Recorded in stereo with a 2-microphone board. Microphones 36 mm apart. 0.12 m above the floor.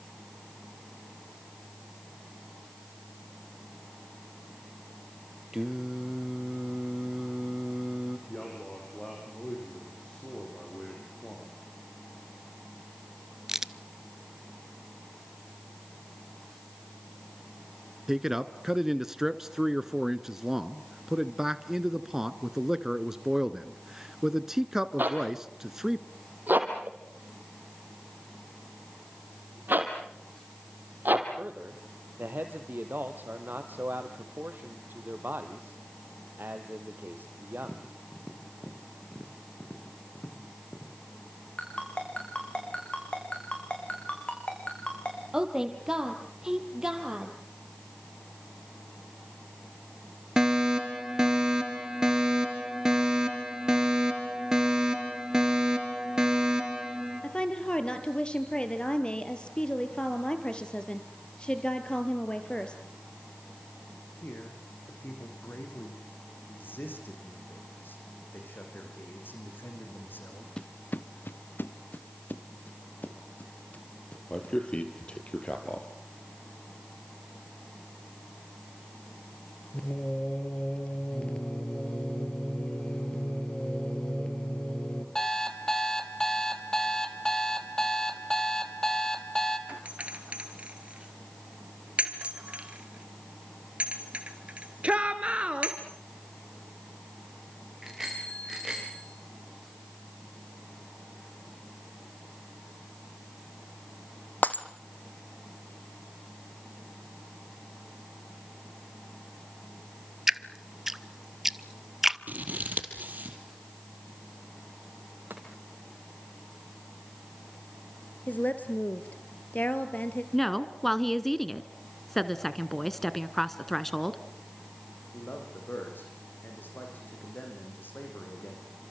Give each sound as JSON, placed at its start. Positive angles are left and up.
{"t": 5.5, "sound": "singing", "side_deg": -15, "distance_m": 2.5}
{"t": 8.3, "sound": "a man speaking", "side_deg": 30, "distance_m": 7.0}
{"t": 13.5, "sound": "a crack", "side_deg": -15, "distance_m": 0.7}
{"t": 18.1, "sound": "a man speaking", "side_deg": -15, "distance_m": 1.2}
{"t": 25.0, "sound": "a zipper", "side_deg": -65, "distance_m": 4.0}
{"t": 31.4, "sound": "a man speaking", "side_deg": -70, "distance_m": 3.5}
{"t": 37.6, "sound": "tapping", "side_deg": 30, "distance_m": 6.5}
{"t": 41.6, "sound": "a ringtone", "side_deg": 35, "distance_m": 6.5}
{"t": 45.3, "sound": "a woman speaking", "side_deg": -15, "distance_m": 4.0}
{"t": 50.4, "sound": "a fire alarm", "side_deg": -15, "distance_m": 3.0}
{"t": 57.2, "sound": "a woman speaking", "side_deg": 30, "distance_m": 3.5}
{"t": 64.2, "sound": "a man speaking", "side_deg": 70, "distance_m": 6.5}
{"t": 70.6, "sound": "footsteps", "side_deg": 30, "distance_m": 0.9}
{"t": 74.3, "sound": "a man speaking", "side_deg": 30, "distance_m": 4.0}
{"t": 79.7, "sound": "singing", "side_deg": 25, "distance_m": 2.5}
{"t": 85.2, "sound": "an alarm clock", "side_deg": 15, "distance_m": 2.0}
{"t": 89.7, "sound": "a doorbell", "side_deg": -35, "distance_m": 2.5}
{"t": 94.8, "sound": "a shout", "side_deg": -40, "distance_m": 2.0}
{"t": 97.8, "sound": "a bicycle bell", "side_deg": -10, "distance_m": 8.5}
{"t": 104.4, "sound": "breaking glass", "side_deg": 50, "distance_m": 1.5}
{"t": 110.3, "sound": "dripping", "side_deg": -10, "distance_m": 0.6}
{"t": 112.3, "sound": "scissors", "side_deg": -55, "distance_m": 3.5}
{"t": 115.3, "sound": "chopping", "side_deg": -70, "distance_m": 4.5}
{"t": 118.3, "sound": "a woman speaking", "side_deg": 50, "distance_m": 2.0}
{"t": 120.3, "sound": "a woman speaking", "side_deg": 5, "distance_m": 1.3}
{"t": 125.1, "sound": "a man speaking", "side_deg": 65, "distance_m": 8.0}